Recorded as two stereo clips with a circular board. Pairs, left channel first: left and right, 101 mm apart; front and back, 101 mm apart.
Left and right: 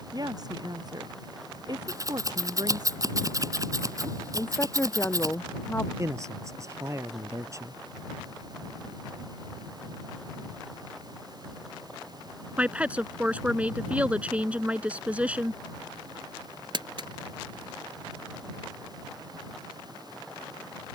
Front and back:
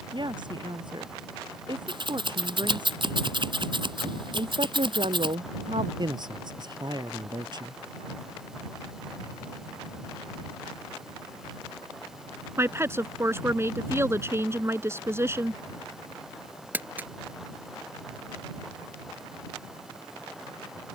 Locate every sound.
0.1 s a woman speaking: 140° right
1.9 s scissors: 145° right
4.3 s a woman speaking: 160° left
6.0 s a man speaking: 145° right
12.6 s a woman speaking: 150° right
16.7 s crumpling: 110° right